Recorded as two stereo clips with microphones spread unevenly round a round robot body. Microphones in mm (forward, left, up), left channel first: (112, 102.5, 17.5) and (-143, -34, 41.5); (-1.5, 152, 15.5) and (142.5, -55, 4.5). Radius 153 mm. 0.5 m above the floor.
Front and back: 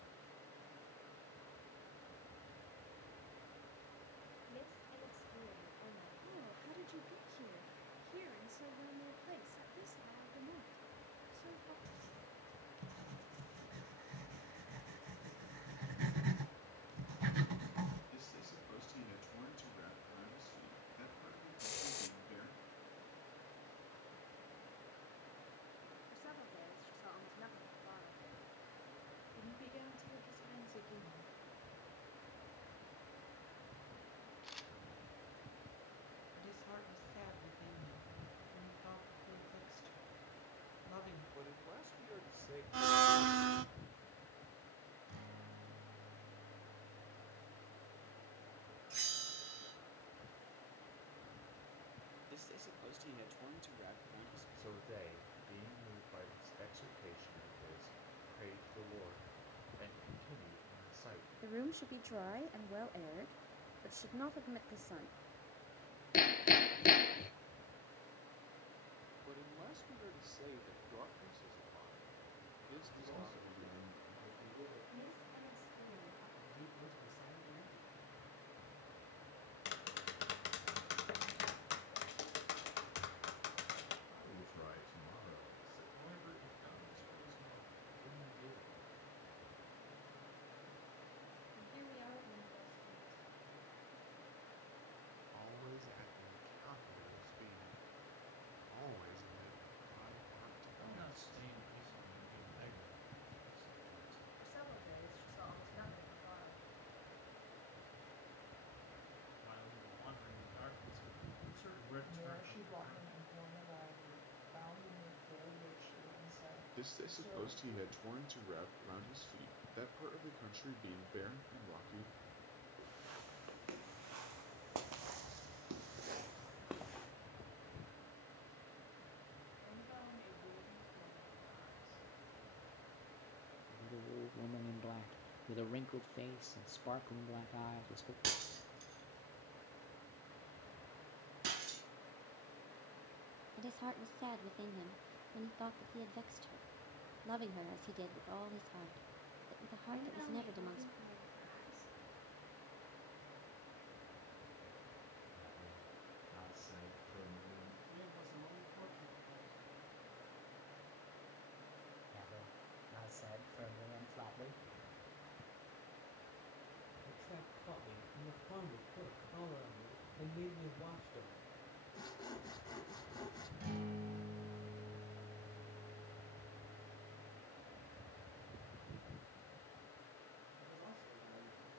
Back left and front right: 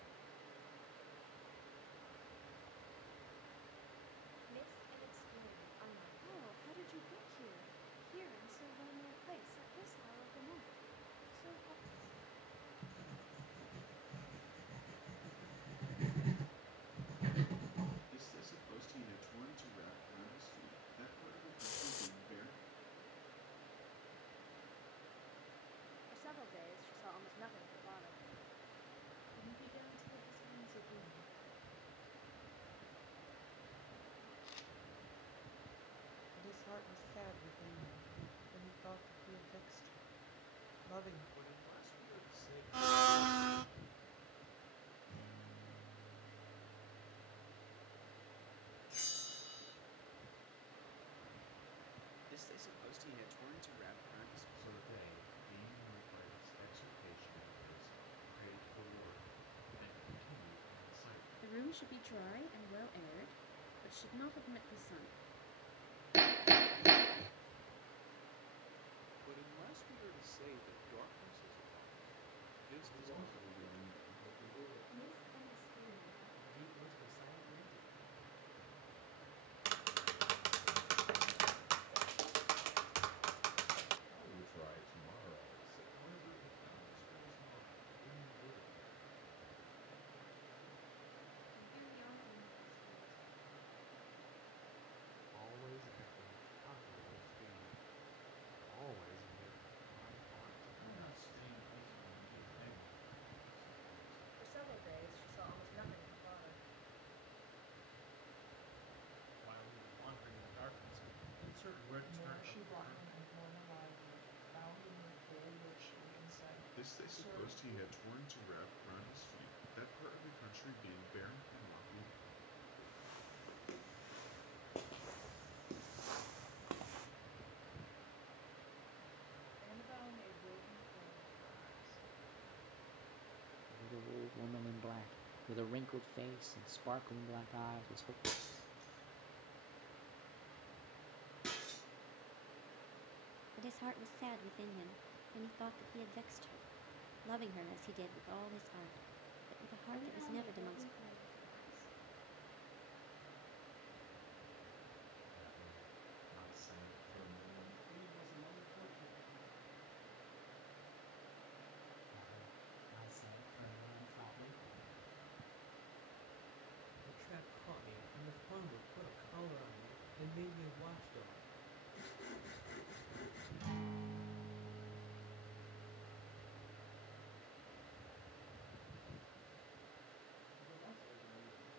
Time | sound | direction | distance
4.5 | a woman speaking | 40° right | 2 m
6.2 | a woman speaking | 140° right | 1.1 m
11.8 | writing | 130° right | 1.3 m
18.1 | a man speaking | 55° left | 4.5 m
21.6 | a hiss | 85° left | 0.6 m
26.1 | a woman speaking | 30° left | 1.0 m
29.4 | a woman speaking | 85° left | 1.9 m
34.4 | a camera shutter | 120° left | 1.4 m
36.4 | a woman speaking | 45° left | 2 m
41.4 | a man speaking | 125° left | 1.7 m
42.7 | a blender | 100° right | 0.5 m
45.1 | a guitar | 170° right | 2.5 m
48.9 | a bell | 165° left | 3 m
52.3 | a man speaking | 85° right | 1.0 m
54.5 | a man speaking | 125° left | 2.5 m
61.4 | a woman speaking | 125° left | 0.8 m
66.1 | hammering | 10° left | 1.0 m
69.3 | a man speaking | 80° right | 1.1 m
72.8 | a man speaking | 155° right | 6 m
74.9 | a woman speaking | 135° right | 4.5 m
76.4 | a man speaking | 25° right | 3.5 m
79.7 | tapping | 30° right | 0.6 m
84.1 | a man speaking | 55° left | 2.5 m
85.9 | a man speaking | 170° left | 4.5 m
91.5 | a woman speaking | 105° left | 3.5 m
95.3 | a man speaking | 130° right | 1.1 m
100.8 | a man speaking | 175° left | 3 m
104.4 | a woman speaking | 10° right | 3 m
109.4 | a man speaking | 20° right | 3 m
112.0 | a woman speaking | 70° right | 3 m
116.8 | a man speaking | 135° left | 1.3 m
122.8 | footsteps | 170° left | 3.5 m
129.6 | a woman speaking | 35° left | 3 m
133.7 | a man speaking | 10° right | 0.8 m
138.2 | breaking glass | 150° right | 3 m
143.6 | a woman speaking | 80° right | 0.8 m
149.9 | a woman speaking | 165° left | 8.5 m
155.3 | a man speaking | 60° right | 5 m
157.9 | a man speaking | 120° right | 4 m
162.1 | a man speaking | 125° left | 2.5 m
167.1 | a man speaking | 45° right | 2 m
171.9 | sawing | 95° left | 1.0 m
173.6 | a guitar | 90° right | 4.5 m
180.6 | a man speaking | 165° right | 6.5 m